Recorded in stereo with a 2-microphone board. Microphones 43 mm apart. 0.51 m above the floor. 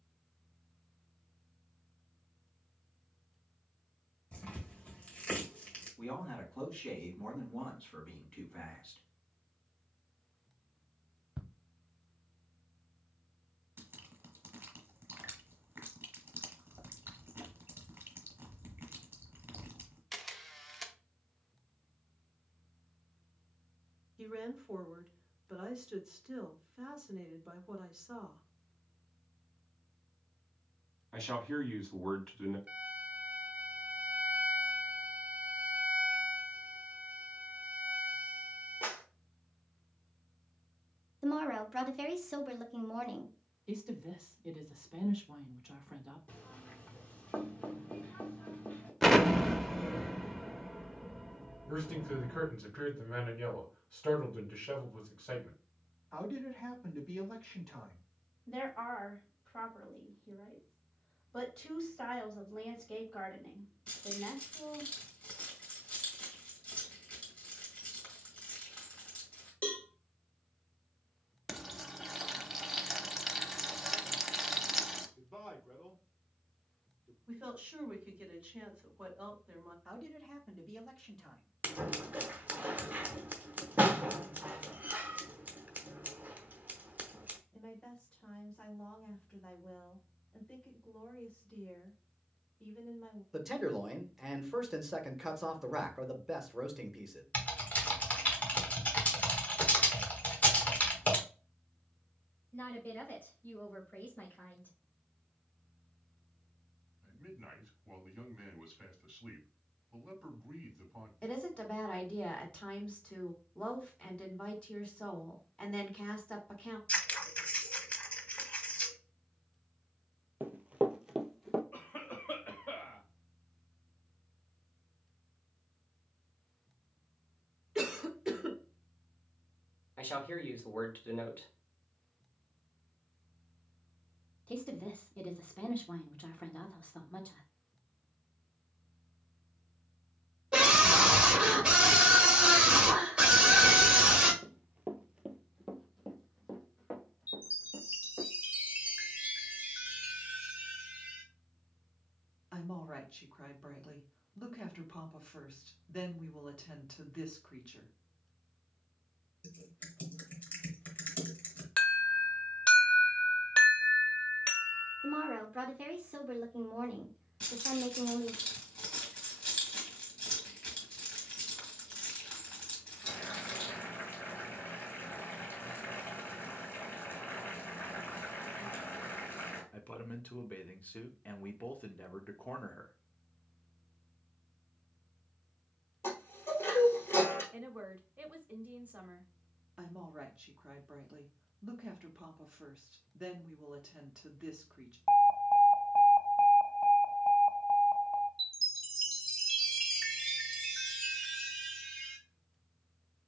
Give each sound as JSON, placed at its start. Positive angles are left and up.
{"t": 4.3, "sound": "tearing paper", "side_deg": 30, "distance_m": 1.8}
{"t": 6.0, "sound": "a man speaking", "side_deg": 20, "distance_m": 3.0}
{"t": 11.4, "sound": "ticking", "side_deg": -20, "distance_m": 0.6}
{"t": 13.8, "sound": "dripping", "side_deg": -70, "distance_m": 1.0}
{"t": 20.1, "sound": "a camera shutter", "side_deg": 0, "distance_m": 0.6}
{"t": 24.2, "sound": "a woman speaking", "side_deg": -20, "distance_m": 1.1}
{"t": 31.1, "sound": "a man speaking", "side_deg": 5, "distance_m": 3.0}
{"t": 32.7, "sound": "a violin", "side_deg": -35, "distance_m": 0.8}
{"t": 38.8, "sound": "a clap", "side_deg": 55, "distance_m": 1.0}
{"t": 41.2, "sound": "a woman speaking", "side_deg": -5, "distance_m": 0.8}
{"t": 43.7, "sound": "a woman speaking", "side_deg": -15, "distance_m": 1.6}
{"t": 46.3, "sound": "knocking", "side_deg": 35, "distance_m": 1.2}
{"t": 49.0, "sound": "an explosion", "side_deg": 5, "distance_m": 0.6}
{"t": 51.7, "sound": "a man speaking", "side_deg": 25, "distance_m": 2.5}
{"t": 56.1, "sound": "a man speaking", "side_deg": 5, "distance_m": 3.0}
{"t": 58.5, "sound": "a woman speaking", "side_deg": 20, "distance_m": 3.0}
{"t": 63.9, "sound": "keys jangling", "side_deg": 30, "distance_m": 1.9}
{"t": 69.6, "sound": "a cowbell", "side_deg": 35, "distance_m": 1.5}
{"t": 71.5, "sound": "frying", "side_deg": -5, "distance_m": 0.7}
{"t": 75.2, "sound": "a man speaking", "side_deg": 0, "distance_m": 1.2}
{"t": 77.3, "sound": "a woman speaking", "side_deg": -30, "distance_m": 1.8}
{"t": 79.8, "sound": "a man speaking", "side_deg": 5, "distance_m": 1.3}
{"t": 81.6, "sound": "scissors", "side_deg": -45, "distance_m": 0.8}
{"t": 87.5, "sound": "a woman speaking", "side_deg": 20, "distance_m": 1.9}
{"t": 93.3, "sound": "a man speaking", "side_deg": -10, "distance_m": 1.0}
{"t": 97.3, "sound": "typing on a keyboard", "side_deg": 40, "distance_m": 1.2}
{"t": 102.5, "sound": "a woman speaking", "side_deg": 45, "distance_m": 1.7}
{"t": 107.0, "sound": "a man speaking", "side_deg": -5, "distance_m": 3.0}
{"t": 111.2, "sound": "a woman speaking", "side_deg": 25, "distance_m": 1.8}
{"t": 116.9, "sound": "scissors", "side_deg": 35, "distance_m": 0.8}
{"t": 120.4, "sound": "running footsteps", "side_deg": -50, "distance_m": 0.7}
{"t": 121.7, "sound": "a cough", "side_deg": 55, "distance_m": 1.8}
{"t": 127.8, "sound": "a cough", "side_deg": -10, "distance_m": 1.2}
{"t": 130.0, "sound": "a man speaking", "side_deg": 45, "distance_m": 1.3}
{"t": 134.5, "sound": "a woman speaking", "side_deg": 35, "distance_m": 1.1}
{"t": 140.5, "sound": "a scream", "side_deg": -25, "distance_m": 1.4}
{"t": 144.4, "sound": "running footsteps", "side_deg": -55, "distance_m": 0.7}
{"t": 147.3, "sound": "a chime", "side_deg": -35, "distance_m": 1.2}
{"t": 152.5, "sound": "a woman speaking", "side_deg": 25, "distance_m": 1.3}
{"t": 159.4, "sound": "typing on a keyboard", "side_deg": 40, "distance_m": 1.1}
{"t": 161.8, "sound": "an alarm", "side_deg": 30, "distance_m": 1.0}
{"t": 165.0, "sound": "a woman speaking", "side_deg": -25, "distance_m": 1.2}
{"t": 167.4, "sound": "keys jangling", "side_deg": 25, "distance_m": 2.0}
{"t": 173.0, "sound": "boiling", "side_deg": 65, "distance_m": 2.5}
{"t": 179.7, "sound": "a man speaking", "side_deg": 40, "distance_m": 0.8}
{"t": 186.0, "sound": "a chime", "side_deg": 80, "distance_m": 1.9}
{"t": 187.5, "sound": "a woman speaking", "side_deg": -45, "distance_m": 0.9}
{"t": 189.8, "sound": "a woman speaking", "side_deg": -15, "distance_m": 0.8}
{"t": 195.1, "sound": "an alarm", "side_deg": 40, "distance_m": 0.5}
{"t": 198.4, "sound": "a chime", "side_deg": 10, "distance_m": 1.1}